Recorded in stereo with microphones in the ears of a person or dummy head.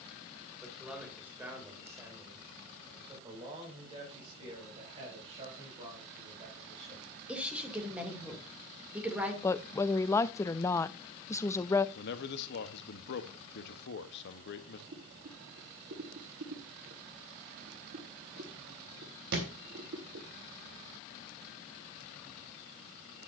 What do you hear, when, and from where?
0.6 s a man speaking: 5° right (ahead or behind), 3 m; by 7.0 s 45° right (ahead or behind), 5.5 m
7.3 s a woman speaking: 10° right (ahead or behind), 3 m
9.4 s a woman speaking: 20° left (ahead or behind), 0.6 m
11.9 s a man speaking: 60° left (ahead or behind), 1.3 m
14.9 s boiling: 50° right (ahead or behind), 1.7 m
19.3 s a thud: 60° right (ahead or behind), 3.5 m